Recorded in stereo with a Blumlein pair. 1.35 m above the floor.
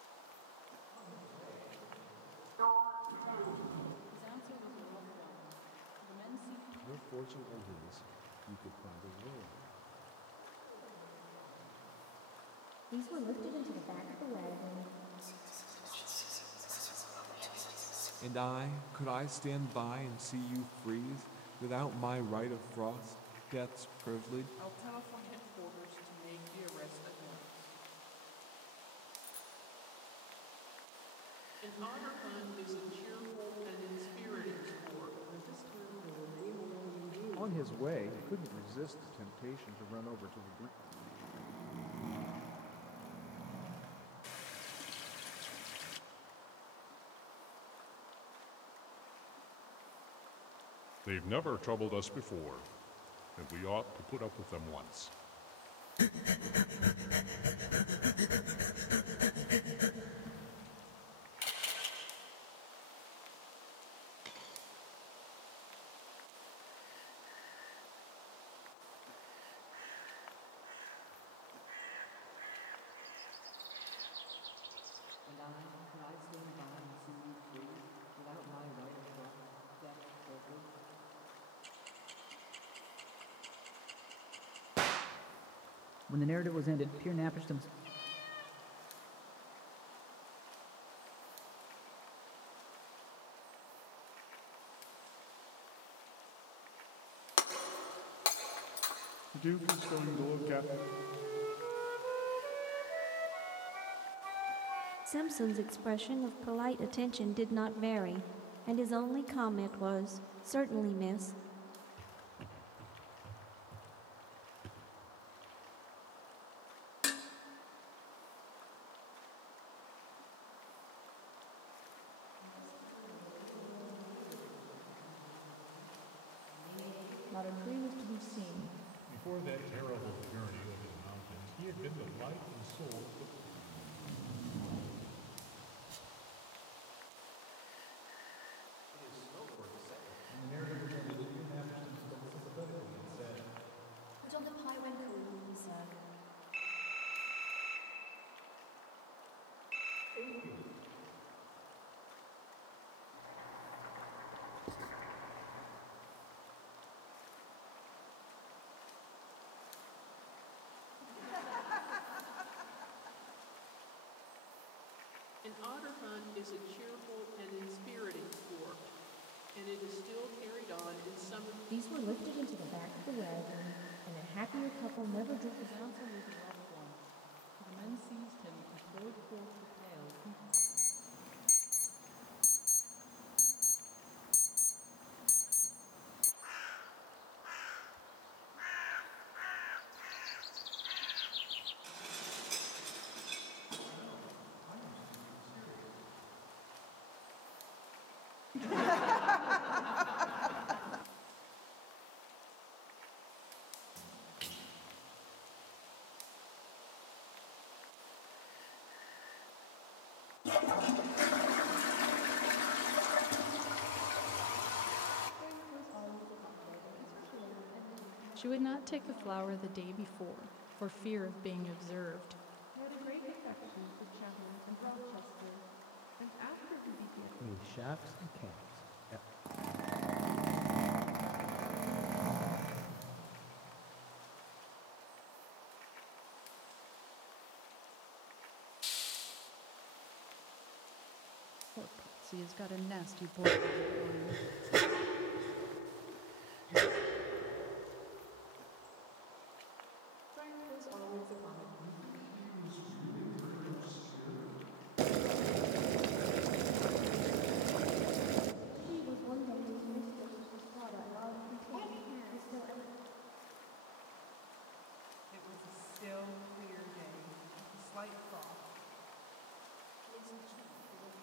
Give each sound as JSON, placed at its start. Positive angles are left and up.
{"t": 0.9, "sound": "a man speaking", "azimuth_deg": 10, "distance_m": 6.5}
{"t": 2.6, "sound": "a sliding door", "azimuth_deg": -65, "distance_m": 0.6}
{"t": 4.1, "sound": "a woman speaking", "azimuth_deg": 40, "distance_m": 4.0}
{"t": 6.7, "sound": "a man speaking", "azimuth_deg": 10, "distance_m": 1.5}
{"t": 10.4, "sound": "a man speaking", "azimuth_deg": 60, "distance_m": 6.0}
{"t": 12.9, "sound": "a woman speaking", "azimuth_deg": 30, "distance_m": 2.5}
{"t": 15.2, "sound": "whispering", "azimuth_deg": 35, "distance_m": 5.5}
{"t": 18.2, "sound": "a man speaking", "azimuth_deg": -15, "distance_m": 0.8}
{"t": 24.6, "sound": "a woman speaking", "azimuth_deg": 40, "distance_m": 2.5}
{"t": 29.2, "sound": "a bicycle bell", "azimuth_deg": 50, "distance_m": 5.0}
{"t": 31.6, "sound": "a woman speaking", "azimuth_deg": 0, "distance_m": 6.5}
{"t": 35.3, "sound": "a woman speaking", "azimuth_deg": -30, "distance_m": 4.0}
{"t": 37.4, "sound": "a man speaking", "azimuth_deg": 10, "distance_m": 0.9}
{"t": 40.8, "sound": "a zipper", "azimuth_deg": -20, "distance_m": 6.5}
{"t": 44.2, "sound": "a running tap", "azimuth_deg": 40, "distance_m": 1.0}
{"t": 51.1, "sound": "a man speaking", "azimuth_deg": 20, "distance_m": 0.6}
{"t": 56.0, "sound": "breathing", "azimuth_deg": 65, "distance_m": 0.7}
{"t": 61.4, "sound": "a camera shutter", "azimuth_deg": 40, "distance_m": 5.0}
{"t": 64.2, "sound": "a dropped coin", "azimuth_deg": -5, "distance_m": 5.5}
{"t": 69.7, "sound": "a bird", "azimuth_deg": -70, "distance_m": 1.1}
{"t": 75.3, "sound": "a man speaking", "azimuth_deg": 20, "distance_m": 3.0}
{"t": 81.6, "sound": "ticking", "azimuth_deg": -10, "distance_m": 8.0}
{"t": 84.8, "sound": "a gunshot", "azimuth_deg": -35, "distance_m": 0.5}
{"t": 86.1, "sound": "a man speaking", "azimuth_deg": 5, "distance_m": 0.6}
{"t": 87.8, "sound": "a cat meowing", "azimuth_deg": 50, "distance_m": 1.6}
{"t": 97.4, "sound": "breaking glass", "azimuth_deg": 55, "distance_m": 2.0}
{"t": 99.3, "sound": "a man speaking", "azimuth_deg": 45, "distance_m": 1.8}
{"t": 100.8, "sound": "a flute", "azimuth_deg": -15, "distance_m": 4.5}
{"t": 105.1, "sound": "a woman speaking", "azimuth_deg": -20, "distance_m": 0.9}
{"t": 112.0, "sound": "footsteps", "azimuth_deg": -25, "distance_m": 4.5}
{"t": 117.0, "sound": "dishes clattering", "azimuth_deg": 20, "distance_m": 0.9}
{"t": 122.4, "sound": "a woman speaking", "azimuth_deg": 55, "distance_m": 9.0}
{"t": 127.3, "sound": "a woman speaking", "azimuth_deg": -10, "distance_m": 2.0}
{"t": 129.1, "sound": "a man speaking", "azimuth_deg": -30, "distance_m": 2.5}
{"t": 133.4, "sound": "tape being pulled", "azimuth_deg": -45, "distance_m": 1.9}
{"t": 138.9, "sound": "a man speaking", "azimuth_deg": 0, "distance_m": 5.5}
{"t": 140.3, "sound": "a man speaking", "azimuth_deg": 5, "distance_m": 5.0}
{"t": 144.2, "sound": "a woman speaking", "azimuth_deg": 70, "distance_m": 3.5}
{"t": 146.5, "sound": "a phone ringing", "azimuth_deg": -15, "distance_m": 6.0}
{"t": 150.1, "sound": "a man speaking", "azimuth_deg": -10, "distance_m": 4.5}
{"t": 153.1, "sound": "boiling", "azimuth_deg": 65, "distance_m": 5.0}
{"t": 154.7, "sound": "writing", "azimuth_deg": -20, "distance_m": 2.0}
{"t": 161.0, "sound": "laughter", "azimuth_deg": 30, "distance_m": 1.7}
{"t": 165.4, "sound": "a woman speaking", "azimuth_deg": 0, "distance_m": 3.0}
{"t": 171.7, "sound": "a woman speaking", "azimuth_deg": -5, "distance_m": 2.0}
{"t": 175.6, "sound": "a woman speaking", "azimuth_deg": 0, "distance_m": 2.0}
{"t": 180.5, "sound": "an alarm", "azimuth_deg": 20, "distance_m": 0.5}
{"t": 186.4, "sound": "a bird", "azimuth_deg": 40, "distance_m": 0.6}
{"t": 191.8, "sound": "dishes clattering", "azimuth_deg": -15, "distance_m": 9.0}
{"t": 193.9, "sound": "a man speaking", "azimuth_deg": 40, "distance_m": 9.0}
{"t": 198.6, "sound": "laughter", "azimuth_deg": 10, "distance_m": 0.6}
{"t": 203.9, "sound": "a splash", "azimuth_deg": -5, "distance_m": 5.0}
{"t": 210.4, "sound": "a toilet flushing", "azimuth_deg": 60, "distance_m": 1.1}
{"t": 215.4, "sound": "a woman speaking", "azimuth_deg": 50, "distance_m": 2.5}
{"t": 218.4, "sound": "a woman speaking", "azimuth_deg": 15, "distance_m": 0.8}
{"t": 222.8, "sound": "a woman speaking", "azimuth_deg": 65, "distance_m": 1.5}
{"t": 227.4, "sound": "a man speaking", "azimuth_deg": 10, "distance_m": 1.0}
{"t": 229.4, "sound": "a zipper", "azimuth_deg": -20, "distance_m": 1.7}
{"t": 238.8, "sound": "a hiss", "azimuth_deg": 25, "distance_m": 0.8}
{"t": 241.8, "sound": "a woman speaking", "azimuth_deg": -10, "distance_m": 0.7}
{"t": 243.4, "sound": "a dog barking", "azimuth_deg": -20, "distance_m": 3.0}
{"t": 250.4, "sound": "a woman speaking", "azimuth_deg": -15, "distance_m": 4.0}
{"t": 251.8, "sound": "a man speaking", "azimuth_deg": 45, "distance_m": 8.5}
{"t": 255.0, "sound": "boiling", "azimuth_deg": -45, "distance_m": 0.8}
{"t": 258.6, "sound": "a woman speaking", "azimuth_deg": 30, "distance_m": 3.5}
{"t": 261.7, "sound": "a child speaking", "azimuth_deg": 15, "distance_m": 2.0}
{"t": 265.3, "sound": "a woman speaking", "azimuth_deg": 20, "distance_m": 5.5}
{"t": 270.1, "sound": "a woman speaking", "azimuth_deg": 15, "distance_m": 5.5}